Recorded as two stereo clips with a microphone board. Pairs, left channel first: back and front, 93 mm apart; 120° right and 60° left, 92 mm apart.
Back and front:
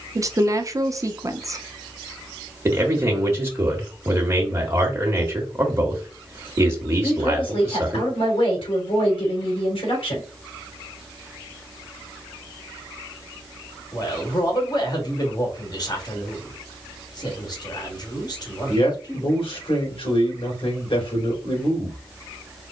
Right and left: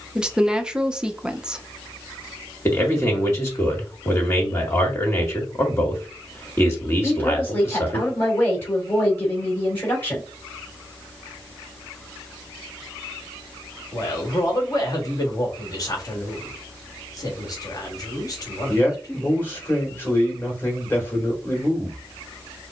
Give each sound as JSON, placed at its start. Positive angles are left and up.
{"t": 0.1, "sound": "a woman speaking", "azimuth_deg": -15, "distance_m": 0.6}
{"t": 2.6, "sound": "a man speaking", "azimuth_deg": -60, "distance_m": 1.3}
{"t": 7.0, "sound": "a woman speaking", "azimuth_deg": 170, "distance_m": 2.5}
{"t": 13.9, "sound": "a man speaking", "azimuth_deg": -160, "distance_m": 1.6}
{"t": 18.7, "sound": "a man speaking", "azimuth_deg": 175, "distance_m": 2.5}